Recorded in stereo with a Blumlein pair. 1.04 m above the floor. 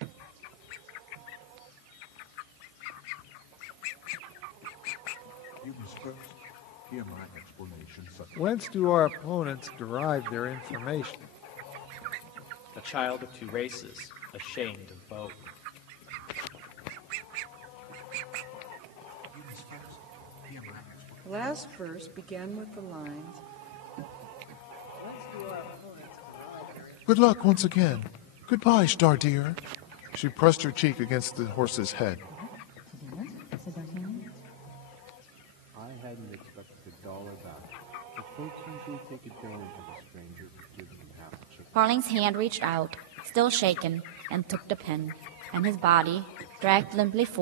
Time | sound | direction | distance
5.6 | a man speaking | 55° left | 2 m
8.4 | a man speaking | 30° left | 0.7 m
12.8 | a man speaking | 30° left | 1.5 m
19.3 | a man speaking | 65° left | 6.5 m
21.2 | a woman speaking | 15° right | 2.0 m
25.0 | a man speaking | 65° left | 2.5 m
27.1 | a man speaking | 45° left | 0.5 m
32.3 | a woman speaking | 30° left | 5 m
35.7 | a man speaking | 25° right | 1.7 m
41.8 | a woman speaking | 50° right | 0.7 m